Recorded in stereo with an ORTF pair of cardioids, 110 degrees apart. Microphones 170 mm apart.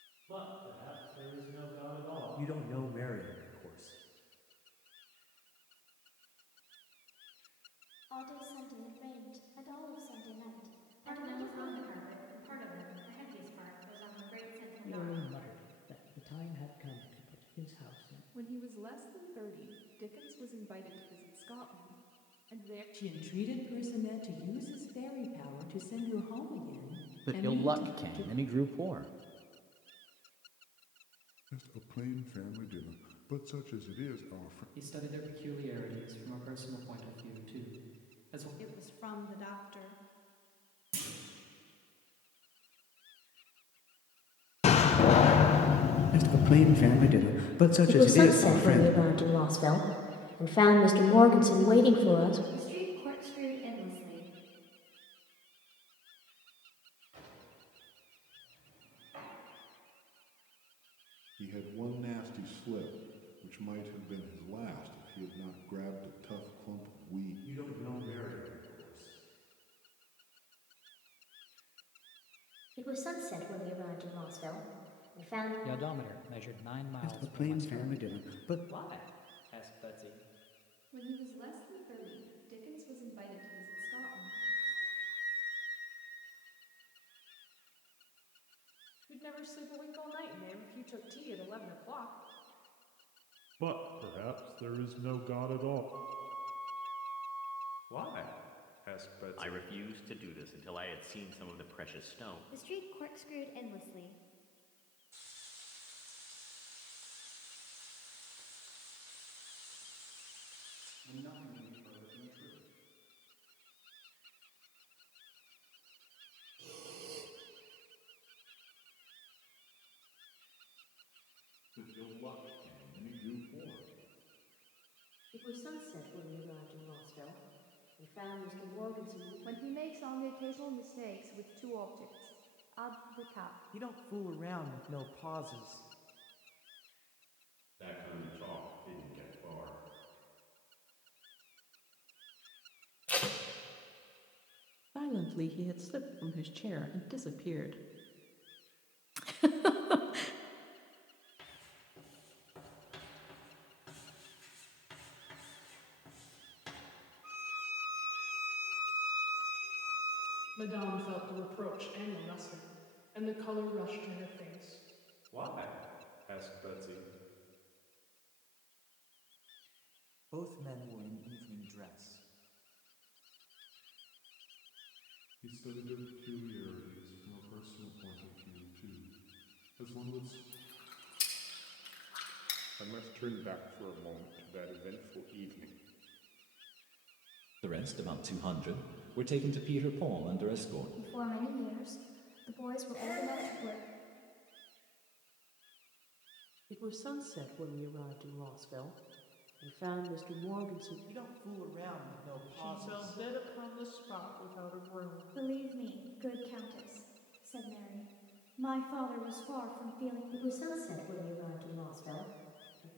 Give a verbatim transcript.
But perhaps there is no God at all. You don't know Marion, of course. All day Sunday it rained, and all of Sunday night. Part of it was on the carpet, and part of it, the heaviest part, was on the great central yard. Marion muttered that the time had come to put his house in. When he was less than thirty, Dickens was invited to visit Scotland, and there she entreated Percinet to use his fairy power to send her home again. But ill luck came, to... and he grew poor. Just a plain family dinner, but such as it is, our friend. He studied their peculiarities from a personal point of view, too. As well. It was from the doctor. Just a plain family dinner, but such as it is, our friend. It was sunset when we arrived in Rossville, and found Mister Morganson waiting for us. The street corkscrewed endlessly. He had one nasty slip, which might have been his last if he had not grabbed a tough clump of weed. You don't know Marion, of course. It was sunset when we arrived in Rossville, and found... The odometer measured nine miles. Just a plain family dinner, but... Why? Asked Betsy. When he was less than thirty, Dickens was invited to visit Scotland. You'd never sleep a wink all night, ma'am, if you took tea at eleven o'clock. But perhaps there is no God at all. Why? Asked Betsy. I refused to do this until I had seen some of the precious stone. The street corkscrewed endlessly. And nothing can be further from the truth. But ill luck came, and he grew poor. It was sunset when we arrived in Rossville, and found Mister Morganson. When he makes only occasional mistakes with two objects, ab the cap. You don't fool around with no pauses. That kind of talk didn't get far. Silently, he had slipped from his chair and disappeared. Madame felt the reproach and the lesson, and the color rushed to her face. Why? Asked Betsy. Both men were in evening dress. He studied their peculiarities from a personal point of view, too. As one would... I must turn back for a moment to that eventful evening. The rest, about two hundred, were taken to Peter Paul under escort. For many years, the boys were organized to work. It was sunset when we arrived in Rossville, and found Mister Morganson. You don't fool around with no pauses. She fell dead upon the spot without a groan. Believe me, good Countess, said Mary. My father was far from feeling. It was sunset when we arrived in Rossville, and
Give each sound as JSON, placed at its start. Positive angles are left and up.
{"t": 0.3, "sound": "a man speaking", "azimuth_deg": -70, "distance_m": 5.0}
{"t": 2.4, "sound": "a man speaking", "azimuth_deg": 15, "distance_m": 0.9}
{"t": 8.1, "sound": "a woman speaking", "azimuth_deg": 30, "distance_m": 3.5}
{"t": 11.0, "sound": "a woman speaking", "azimuth_deg": -55, "distance_m": 4.0}
{"t": 14.8, "sound": "a man speaking", "azimuth_deg": 45, "distance_m": 0.9}
{"t": 18.3, "sound": "a woman speaking", "azimuth_deg": -15, "distance_m": 1.7}
{"t": 22.9, "sound": "a woman speaking", "azimuth_deg": 60, "distance_m": 1.7}
{"t": 27.3, "sound": "a man speaking", "azimuth_deg": -20, "distance_m": 0.5}
{"t": 31.5, "sound": "a man speaking", "azimuth_deg": 55, "distance_m": 0.6}
{"t": 34.8, "sound": "a man speaking", "azimuth_deg": -50, "distance_m": 2.0}
{"t": 38.6, "sound": "a woman speaking", "azimuth_deg": 50, "distance_m": 1.3}
{"t": 40.9, "sound": "a clunk", "azimuth_deg": -65, "distance_m": 2.5}
{"t": 44.6, "sound": "a door slam", "azimuth_deg": 40, "distance_m": 0.7}
{"t": 46.1, "sound": "a man speaking", "azimuth_deg": 55, "distance_m": 1.2}
{"t": 47.9, "sound": "a woman speaking", "azimuth_deg": 25, "distance_m": 1.5}
{"t": 52.5, "sound": "a woman speaking", "azimuth_deg": -65, "distance_m": 3.0}
{"t": 57.1, "sound": "a drawer", "azimuth_deg": -50, "distance_m": 4.5}
{"t": 61.4, "sound": "a man speaking", "azimuth_deg": -55, "distance_m": 1.1}
{"t": 67.4, "sound": "a man speaking", "azimuth_deg": 20, "distance_m": 4.0}
{"t": 72.8, "sound": "a woman speaking", "azimuth_deg": -5, "distance_m": 3.0}
{"t": 75.6, "sound": "a man speaking", "azimuth_deg": 40, "distance_m": 0.7}
{"t": 77.0, "sound": "a man speaking", "azimuth_deg": 45, "distance_m": 0.9}
{"t": 78.7, "sound": "a man speaking", "azimuth_deg": 35, "distance_m": 1.4}
{"t": 80.9, "sound": "a woman speaking", "azimuth_deg": -65, "distance_m": 2.5}
{"t": 83.4, "sound": "a flute", "azimuth_deg": -20, "distance_m": 5.0}
{"t": 89.1, "sound": "a woman speaking", "azimuth_deg": 20, "distance_m": 1.6}
{"t": 93.6, "sound": "a man speaking", "azimuth_deg": -70, "distance_m": 0.6}
{"t": 95.9, "sound": "a flute", "azimuth_deg": -5, "distance_m": 0.9}
{"t": 97.9, "sound": "a man speaking", "azimuth_deg": 70, "distance_m": 1.2}
{"t": 99.4, "sound": "a man speaking", "azimuth_deg": 10, "distance_m": 1.1}
{"t": 102.5, "sound": "a woman speaking", "azimuth_deg": 50, "distance_m": 1.0}
{"t": 105.1, "sound": "frying", "azimuth_deg": -15, "distance_m": 3.5}
{"t": 111.0, "sound": "a man speaking", "azimuth_deg": -70, "distance_m": 3.0}
{"t": 116.6, "sound": "breathing", "azimuth_deg": -70, "distance_m": 0.9}
{"t": 121.8, "sound": "a man speaking", "azimuth_deg": 70, "distance_m": 1.8}
{"t": 125.3, "sound": "a woman speaking", "azimuth_deg": 10, "distance_m": 4.0}
{"t": 129.4, "sound": "a woman speaking", "azimuth_deg": -65, "distance_m": 0.7}
{"t": 133.7, "sound": "a man speaking", "azimuth_deg": 15, "distance_m": 0.6}
{"t": 137.8, "sound": "a man speaking", "azimuth_deg": -50, "distance_m": 5.5}
{"t": 143.1, "sound": "tape being pulled", "azimuth_deg": 10, "distance_m": 1.1}
{"t": 144.9, "sound": "a woman speaking", "azimuth_deg": 0, "distance_m": 1.0}
{"t": 149.2, "sound": "a giggle", "azimuth_deg": 0, "distance_m": 0.5}
{"t": 151.4, "sound": "writing", "azimuth_deg": 0, "distance_m": 4.0}
{"t": 157.2, "sound": "a violin", "azimuth_deg": -15, "distance_m": 4.0}
{"t": 160.6, "sound": "a woman speaking", "azimuth_deg": -5, "distance_m": 5.5}
{"t": 165.3, "sound": "a man speaking", "azimuth_deg": -40, "distance_m": 2.5}
{"t": 170.3, "sound": "a man speaking", "azimuth_deg": -15, "distance_m": 1.1}
{"t": 175.4, "sound": "a man speaking", "azimuth_deg": 65, "distance_m": 1.4}
{"t": 180.5, "sound": "chewing", "azimuth_deg": 70, "distance_m": 1.8}
{"t": 182.8, "sound": "a man speaking", "azimuth_deg": -45, "distance_m": 1.1}
{"t": 187.6, "sound": "a man speaking", "azimuth_deg": -45, "distance_m": 1.1}
{"t": 191.0, "sound": "a woman speaking", "azimuth_deg": 20, "distance_m": 1.4}
{"t": 192.9, "sound": "a squeak", "azimuth_deg": 10, "distance_m": 3.5}
{"t": 196.7, "sound": "a woman speaking", "azimuth_deg": -25, "distance_m": 1.0}
{"t": 201.1, "sound": "a man speaking", "azimuth_deg": -30, "distance_m": 1.8}
{"t": 202.6, "sound": "a woman speaking", "azimuth_deg": 30, "distance_m": 1.7}
{"t": 205.3, "sound": "a woman speaking", "azimuth_deg": -5, "distance_m": 2.5}
{"t": 210.3, "sound": "a woman speaking", "azimuth_deg": 45, "distance_m": 4.0}